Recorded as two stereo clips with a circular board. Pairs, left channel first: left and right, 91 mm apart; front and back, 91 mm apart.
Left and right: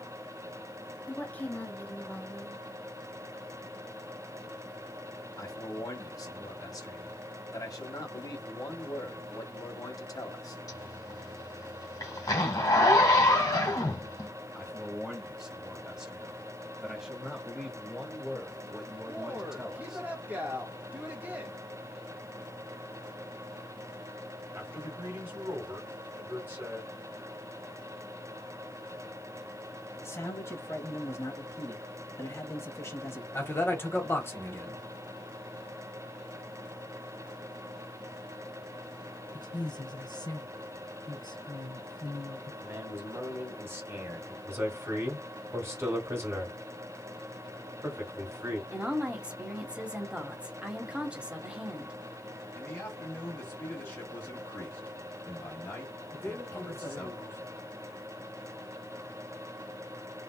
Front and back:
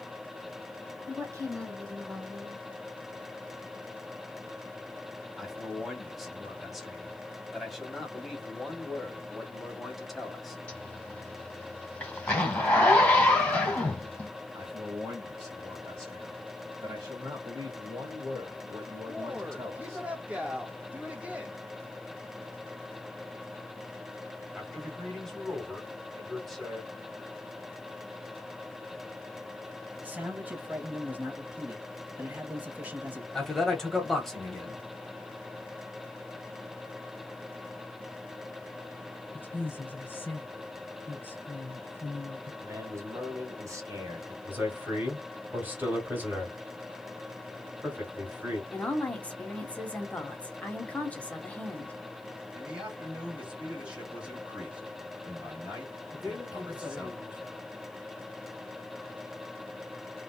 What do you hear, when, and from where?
1.1 s a woman speaking: 150° left, 1.3 m
5.4 s a man speaking: 90° left, 1.3 m
10.7 s a zipper: 70° left, 2.0 m
14.5 s a man speaking: 175° right, 1.1 m
19.1 s a woman speaking: 130° right, 1.1 m
24.5 s a man speaking: 85° right, 1.4 m
30.0 s a man speaking: 120° left, 1.1 m
33.3 s a man speaking: 80° left, 1.2 m
39.3 s a woman speaking: 65° left, 1.8 m
42.6 s a man speaking: 140° right, 1.6 m
44.5 s a man speaking: 125° right, 1.8 m
48.7 s a woman speaking: 35° right, 1.0 m
52.5 s a man speaking: 115° left, 1.6 m
56.1 s a man speaking: 120° left, 1.8 m